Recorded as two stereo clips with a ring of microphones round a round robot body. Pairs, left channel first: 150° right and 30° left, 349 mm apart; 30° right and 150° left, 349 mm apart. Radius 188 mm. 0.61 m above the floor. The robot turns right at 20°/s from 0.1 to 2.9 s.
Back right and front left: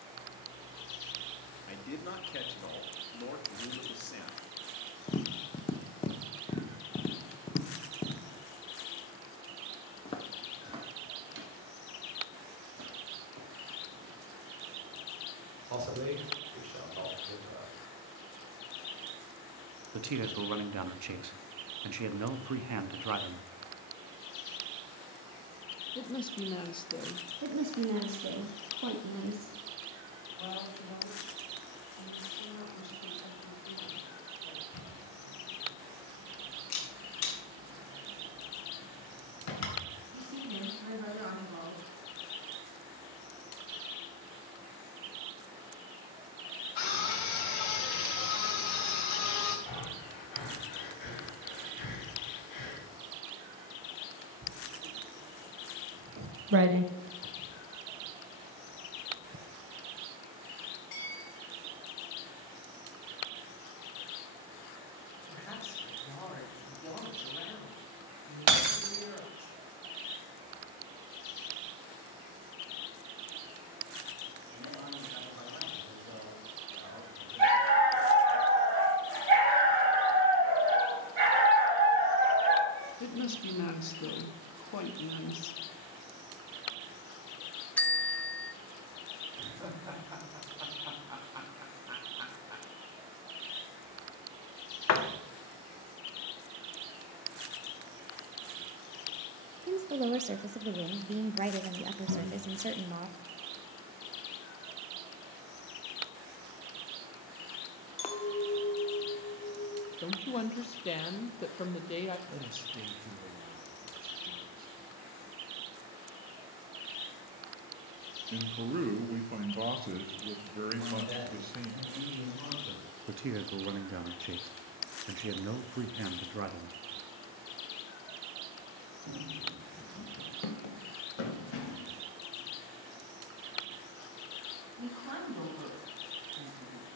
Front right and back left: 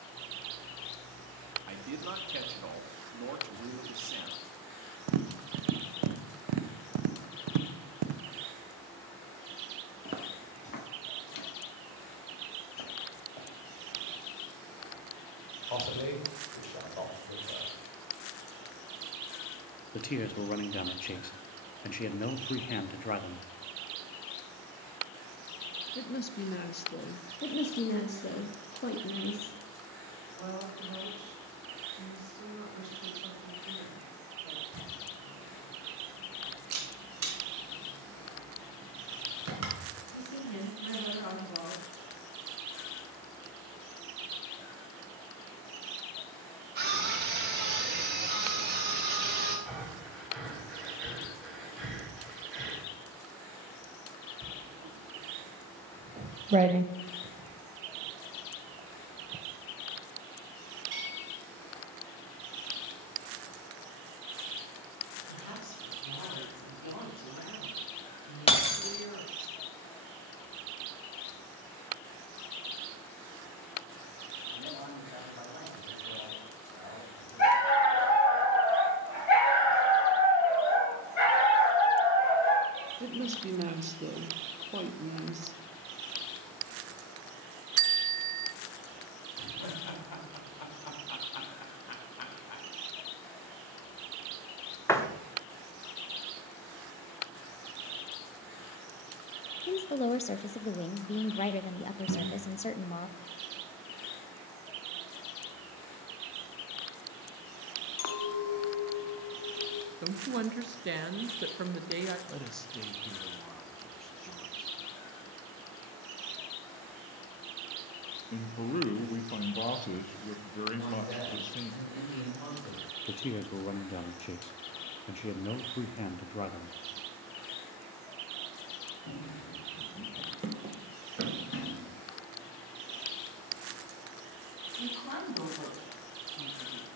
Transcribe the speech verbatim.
I did not catch it all, nor to whom it was sent. Possibly, we shall not differ. The tears were running down her cheeks, and she had no free hand to dry them. It must be nice, though. It must be nice, though. Quite nice. Well, no, you must still not wish to be talking here. You see him, my brother Archibald. Writing. Perhaps water belongs to Mary. Here. No one got my life as well. It must be nice, though. Quite nice. Hence the lower surface of the wings being brighter than the upper surface in certain moths. Don't you understand that from the day I... Let us stay here a while, James. In Peru, we find bosses with very much the same. The tears were running down her cheeks, and she had no free hand to dry them. You climbed over.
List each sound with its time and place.
1.7 s a man speaking: 150° left, 1.4 m; by 4.4 s 175° left, 1.4 m
5.1 s tapping: 135° left, 0.6 m
10.1 s footsteps: 165° left, 0.6 m; by 16.3 s 20° right, 3.5 m
15.7 s a man speaking: 20° right, 2.5 m
19.9 s a man speaking: 30° left, 0.8 m
25.9 s a woman speaking: 80° right, 0.8 m
27.4 s a woman speaking: 20° left, 1.0 m
30.4 s a woman speaking: 160° right, 3.5 m
34.7 s a camera shutter: 170° right, 4 m
40.1 s a woman speaking: 5° right, 6.5 m
46.8 s a scream: 145° right, 4 m
49.7 s breathing: 120° right, 3 m
54.4 s writing: 80° left, 0.6 m
60.9 s a bell: 130° right, 5 m
65.3 s a woman speaking: 65° right, 3.5 m
68.5 s breaking glass: 45° left, 1.3 m
74.5 s a man speaking: 10° right, 6 m
77.4 s a dog barking: 15° left, 6 m
83.0 s a woman speaking: 145° right, 1.3 m
87.8 s a bell: 125° left, 0.8 m
89.3 s laughter: 50° right, 2.5 m
94.9 s a door slam: 110° right, 1.2 m
99.7 s a woman speaking: 5° left, 0.6 m
102.1 s a guitar: 40° left, 5.5 m
108.0 s a clink: 75° right, 0.8 m
110.0 s a woman speaking: 155° left, 0.9 m
112.3 s a man speaking: 55° left, 0.9 m
118.3 s a man speaking: 10° left, 1.0 m
120.7 s a man speaking: 25° left, 4 m
123.1 s a man speaking: 30° left, 0.6 m
129.1 s running footsteps: 5° left, 1.3 m; by 132.0 s 150° right, 3 m
134.8 s a woman speaking: 5° right, 6 m